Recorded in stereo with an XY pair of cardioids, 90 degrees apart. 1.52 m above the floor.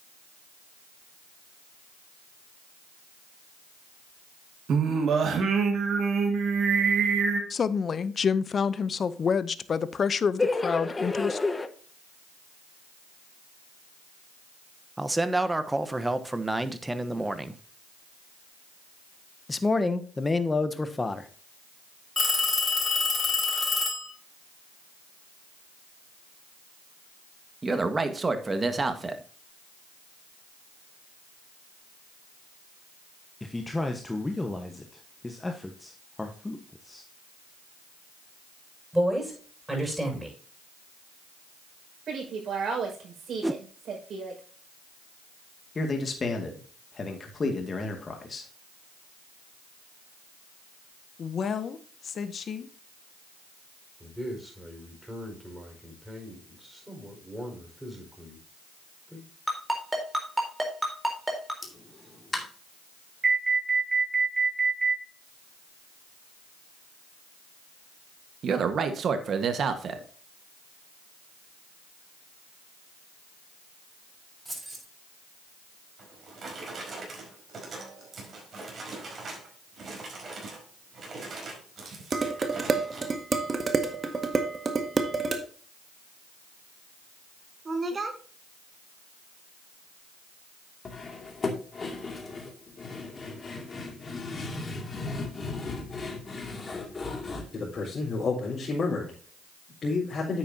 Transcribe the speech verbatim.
Suddenly, Jim found himself wedged by the pressure of the crowd into a... I'll send out our call for help from nine to ten in the morning. This morning, the main loads were fodder. You're the right sort for this outfit. If he tries to realize it, his efforts are fruitless. Boys, understand me. Pretty people are always conceited, said Felix. Here they disbanded, having completed their enterprise. Well, said she. With this, I returned to my companions, somewhat warmer physically. But you're the right sort for this outfit. To the person who opened, she murmured, "Do you happen to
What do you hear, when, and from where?
4.7 s singing: 65° right, 2 m
7.5 s a woman speaking: 45° left, 0.7 m
10.4 s laughter: 25° left, 1.1 m
15.0 s a man speaking: 15° right, 1.1 m
19.5 s a man speaking: 20° left, 1.1 m
22.2 s a phone ringing: 30° left, 4.5 m
27.6 s a man speaking: 30° right, 1.6 m
33.4 s a man speaking: 15° left, 1.2 m
38.9 s a woman speaking: 5° right, 7.5 m
42.1 s a woman speaking: 65° right, 5.5 m
43.4 s a whoosh: 5° right, 0.6 m
45.8 s a man speaking: 40° left, 2 m
51.2 s a woman speaking: 55° left, 1.1 m
54.0 s a man speaking: 5° right, 5 m
59.5 s a ringtone: 10° right, 3.5 m
61.6 s a pop: 20° left, 2.5 m
63.2 s an alarm: 30° right, 5 m
68.4 s a man speaking: 60° right, 1.5 m
74.5 s keys jangling: 15° right, 6.5 m
76.0 s a drawer: 50° right, 4.5 m
82.1 s dishes clattering: 40° right, 1.7 m
87.7 s a woman speaking: 35° right, 1.8 m
90.8 s cutlery clinking: 35° left, 2.5 m
97.5 s a man speaking: 45° left, 4 m